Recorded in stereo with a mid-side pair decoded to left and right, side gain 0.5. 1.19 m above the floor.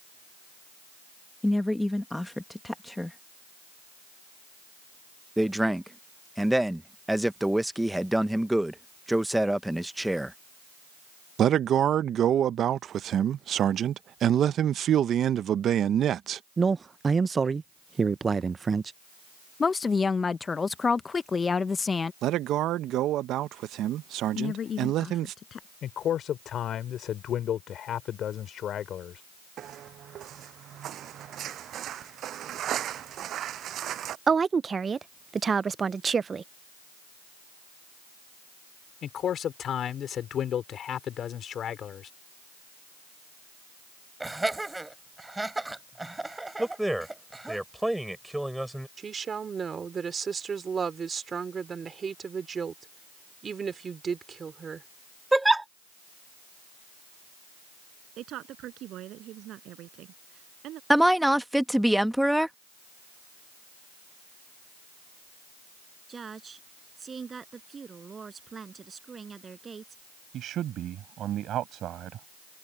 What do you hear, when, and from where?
1.4 s a woman speaking: 5° left
5.4 s a man speaking: 5° right
11.4 s a man speaking: 55° right
16.6 s a man speaking: 30° right
19.6 s a woman speaking: 30° left
22.2 s a man speaking: 70° right
24.4 s a woman speaking: 45° left
25.8 s a man speaking: 55° left
29.6 s footsteps: 60° right
34.3 s a woman speaking: 35° right
39.0 s a man speaking: 55° left
44.2 s laughter: 15° right
46.6 s a man speaking: 5° right
49.0 s a woman speaking: 35° right
55.3 s a giggle: 10° right
58.2 s a woman speaking: 65° right
60.9 s a woman speaking: 5° right
66.1 s a woman speaking: 35° right
70.3 s a man speaking: 65° right